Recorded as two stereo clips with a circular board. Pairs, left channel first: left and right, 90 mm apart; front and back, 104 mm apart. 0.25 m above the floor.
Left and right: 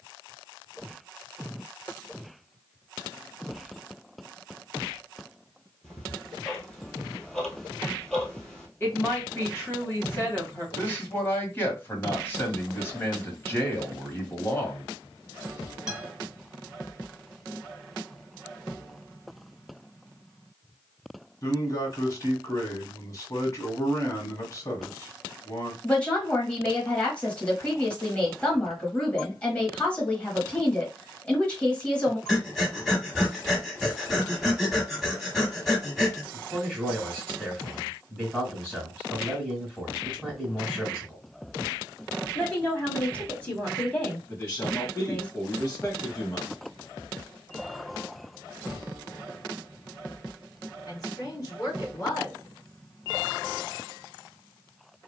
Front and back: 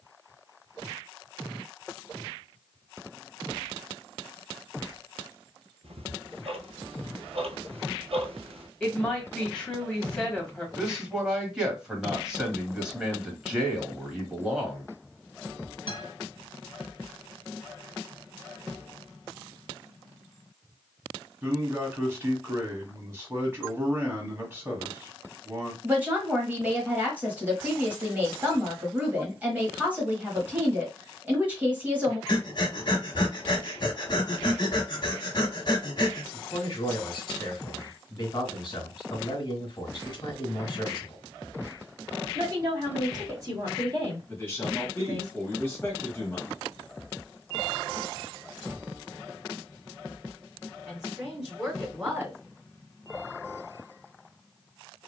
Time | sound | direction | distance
5.8 | ticking | 175° left | 1.1 m
8.8 | a woman speaking | 70° left | 1.4 m
10.8 | a man speaking | 105° left | 1.1 m
15.9 | a guitar | 5° right | 1.2 m
21.4 | a man speaking | 125° left | 1.3 m
25.8 | a woman speaking | 135° left | 1.0 m
32.3 | breathing | 5° left | 1.0 m
36.3 | a man speaking | 5° right | 1.3 m
42.4 | a woman speaking | 155° left | 1.7 m
44.3 | a man speaking | 45° left | 1.1 m
50.9 | a woman speaking | 110° left | 2.0 m